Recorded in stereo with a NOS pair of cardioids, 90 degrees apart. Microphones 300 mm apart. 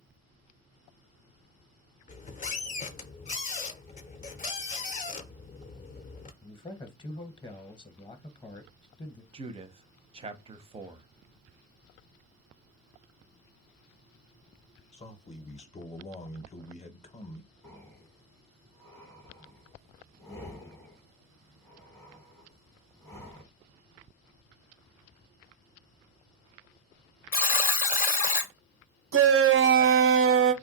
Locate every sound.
2.1 s a squeak: 25° left, 0.6 m
6.4 s a man speaking: 15° left, 0.9 m
9.3 s a man speaking: 20° right, 0.6 m
14.9 s a man speaking: 25° left, 0.8 m
17.6 s breathing: 10° left, 0.9 m
27.3 s a buzzer: 30° left, 0.7 m
29.1 s a shout: 45° right, 0.6 m